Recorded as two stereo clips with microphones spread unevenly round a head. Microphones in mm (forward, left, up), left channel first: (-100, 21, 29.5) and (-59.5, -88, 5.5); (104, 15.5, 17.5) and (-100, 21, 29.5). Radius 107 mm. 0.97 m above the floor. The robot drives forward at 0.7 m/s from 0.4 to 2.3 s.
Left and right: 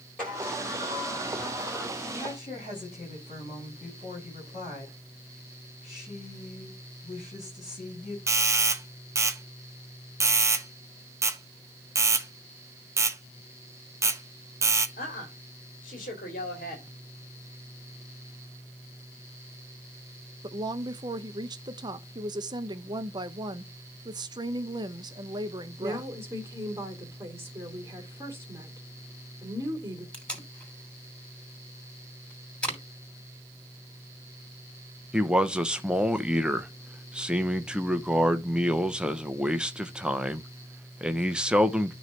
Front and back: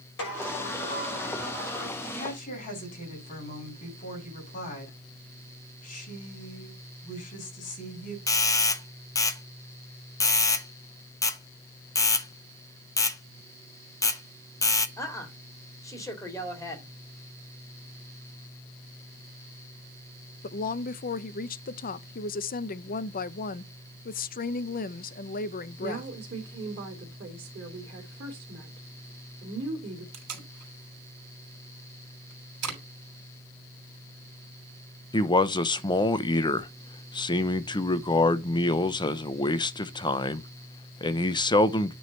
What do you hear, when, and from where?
0.2 s a sliding door: 25° left, 6 m; by 2.0 s 30° left, 5 m
2.1 s a woman speaking: 50° left, 5.5 m
8.3 s a doorbell: 60° right, 0.7 m
15.0 s a woman speaking: 75° left, 2 m
20.4 s a woman speaking: 35° right, 0.5 m
25.8 s a woman speaking: 130° right, 2.5 m
30.1 s tape being pulled: 170° right, 3 m
35.1 s a man speaking: 25° right, 0.6 m